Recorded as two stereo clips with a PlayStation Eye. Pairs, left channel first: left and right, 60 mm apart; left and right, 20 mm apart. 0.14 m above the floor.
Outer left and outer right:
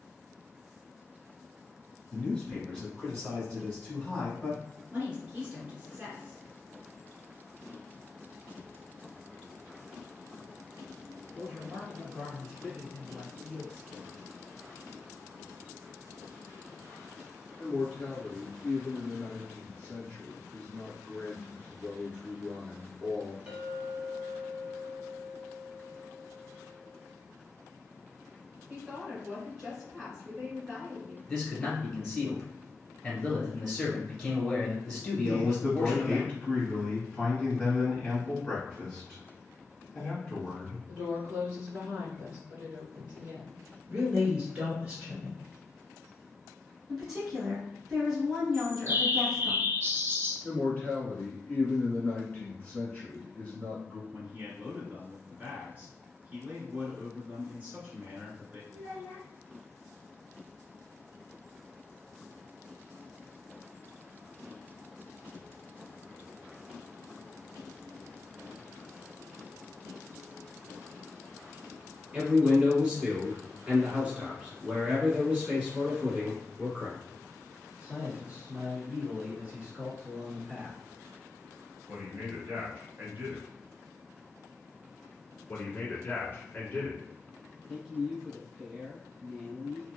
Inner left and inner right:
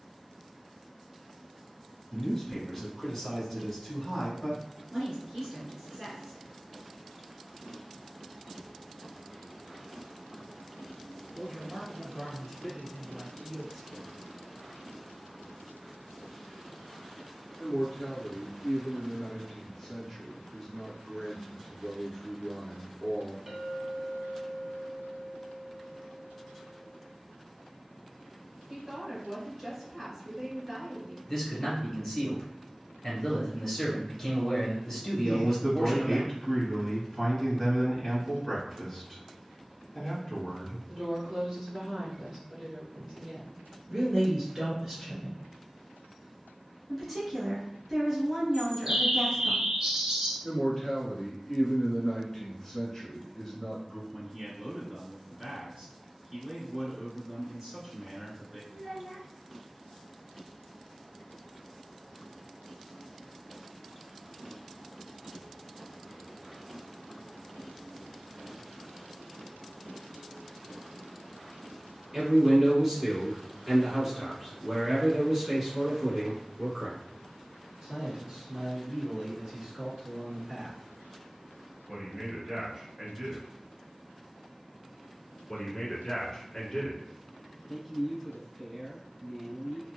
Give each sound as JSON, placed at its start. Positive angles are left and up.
{"t": 2.1, "sound": "a man speaking", "side_deg": 5, "distance_m": 1.5}
{"t": 4.9, "sound": "a woman speaking", "side_deg": -25, "distance_m": 1.5}
{"t": 11.3, "sound": "a man speaking", "side_deg": -10, "distance_m": 1.4}
{"t": 17.6, "sound": "a man speaking", "side_deg": 25, "distance_m": 1.7}
{"t": 23.5, "sound": "a clink", "side_deg": -25, "distance_m": 1.2}
{"t": 28.7, "sound": "a woman speaking", "side_deg": 10, "distance_m": 1.7}
{"t": 31.3, "sound": "a man speaking", "side_deg": 10, "distance_m": 1.1}
{"t": 35.2, "sound": "a man speaking", "side_deg": 15, "distance_m": 1.6}
{"t": 40.9, "sound": "a woman speaking", "side_deg": -25, "distance_m": 1.5}
{"t": 43.9, "sound": "a woman speaking", "side_deg": -20, "distance_m": 1.9}
{"t": 46.9, "sound": "a woman speaking", "side_deg": 5, "distance_m": 1.5}
{"t": 48.5, "sound": "a bird", "side_deg": -40, "distance_m": 0.7}
{"t": 50.4, "sound": "a man speaking", "side_deg": 30, "distance_m": 1.2}
{"t": 54.1, "sound": "a man speaking", "side_deg": -30, "distance_m": 1.6}
{"t": 58.7, "sound": "a child speaking", "side_deg": 35, "distance_m": 0.8}
{"t": 72.1, "sound": "a man speaking", "side_deg": -20, "distance_m": 1.0}
{"t": 77.8, "sound": "a man speaking", "side_deg": -25, "distance_m": 1.6}
{"t": 81.9, "sound": "a man speaking", "side_deg": -35, "distance_m": 1.3}
{"t": 85.5, "sound": "a man speaking", "side_deg": 25, "distance_m": 1.3}
{"t": 87.7, "sound": "a man speaking", "side_deg": -5, "distance_m": 1.3}